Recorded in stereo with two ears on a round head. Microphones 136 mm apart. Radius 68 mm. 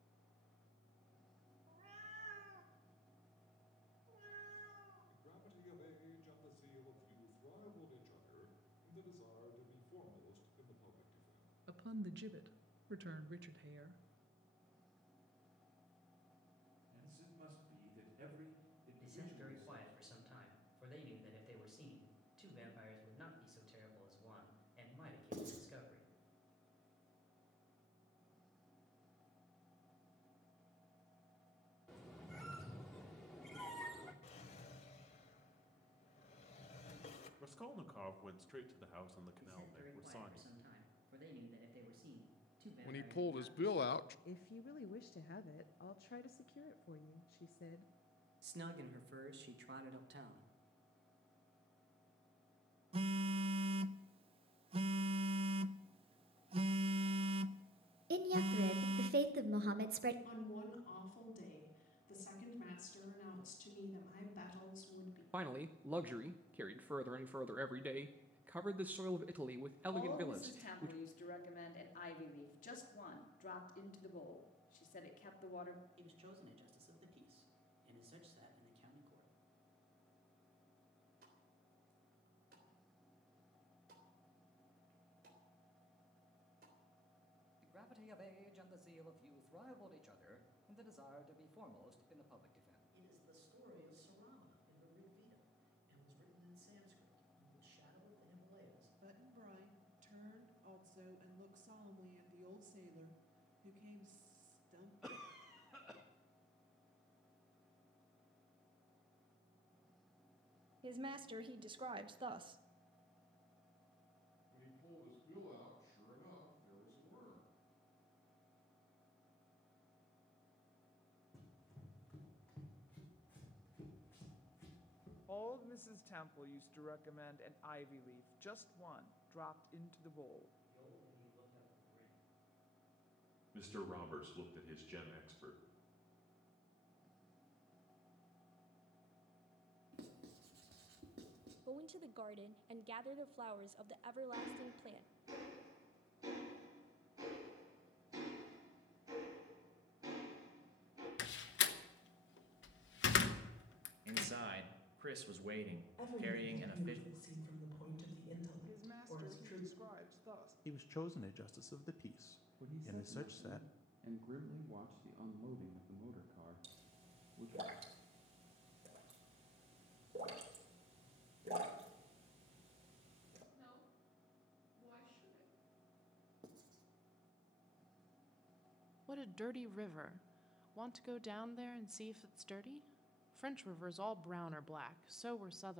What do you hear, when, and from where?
1.7 s a cat meowing: 40° right (ahead or behind), 1.3 m; by 5.1 s 50° right (ahead or behind), 3 m
5.1 s a man speaking: 40° left (ahead or behind), 4 m
11.7 s a woman speaking: 80° right, 1.1 m
16.9 s a man speaking: 55° right (ahead or behind), 4 m
19.0 s a man speaking: 5° right (ahead or behind), 6.5 m
25.3 s writing: 55° right (ahead or behind), 3.5 m
31.9 s a squeak: centre (ahead or behind), 2.5 m
34.2 s a drawer: 45° left (ahead or behind), 1.4 m
37.4 s a man speaking: centre (ahead or behind), 1.7 m
39.4 s a man speaking: 70° right (ahead or behind), 2.5 m
42.9 s a man speaking: 70° left (ahead or behind), 0.7 m
44.2 s a woman speaking: 70° left (ahead or behind), 0.6 m
48.4 s a man speaking: 80° right, 2 m
52.9 s a phone buzzing: 35° right (ahead or behind), 0.5 m
58.1 s a woman speaking: 70° right (ahead or behind), 1.4 m
60.2 s a woman speaking: 55° left (ahead or behind), 4 m
65.3 s a man speaking: 10° right (ahead or behind), 0.7 m
69.9 s a woman speaking: 55° left (ahead or behind), 2.5 m
76.0 s a man speaking: 40° right (ahead or behind), 3.5 m
81.2 s a pop: 65° right (ahead or behind), 3.5 m
87.6 s a man speaking: 5° right (ahead or behind), 2 m
92.9 s a man speaking: 75° right (ahead or behind), 5.5 m
99.0 s a woman speaking: 50° right (ahead or behind), 3 m
105.0 s a cough: centre (ahead or behind), 2 m
110.8 s a woman speaking: 35° right (ahead or behind), 1.2 m
114.5 s a man speaking: 20° left (ahead or behind), 8 m
121.3 s running footsteps: centre (ahead or behind), 5.5 m; by 125.2 s 20° left (ahead or behind), 6.5 m
125.3 s a woman speaking: 15° left (ahead or behind), 0.8 m
130.7 s a man speaking: 25° right (ahead or behind), 7.5 m
133.5 s a man speaking: 10° right (ahead or behind), 2.5 m
139.9 s writing: 75° right (ahead or behind), 2 m
141.7 s a woman speaking: 35° right (ahead or behind), 0.5 m
144.3 s ticking: 25° right (ahead or behind), 5 m
151.2 s a door slam: 90° left, 1.2 m
154.1 s a man speaking: 75° right (ahead or behind), 1.9 m
156.0 s a woman speaking: 25° left (ahead or behind), 6 m
158.7 s a woman speaking: 20° right (ahead or behind), 1.8 m
160.7 s a man speaking: 20° left (ahead or behind), 0.6 m
162.6 s a man speaking: 45° right (ahead or behind), 1.5 m
166.6 s a pop: 45° right (ahead or behind), 3 m
173.5 s a woman speaking: 10° right (ahead or behind), 8 m
176.4 s writing: 30° right (ahead or behind), 1.8 m
179.1 s a woman speaking: 5° right (ahead or behind), 0.5 m